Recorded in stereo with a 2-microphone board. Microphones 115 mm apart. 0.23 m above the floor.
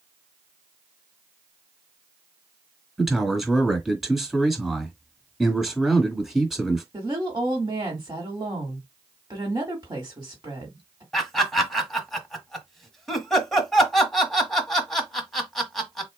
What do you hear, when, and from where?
3.0 s a man speaking: 5° right (ahead or behind), 1.5 m
6.9 s a woman speaking: 35° right (ahead or behind), 1.5 m
11.1 s laughter: centre (ahead or behind), 1.3 m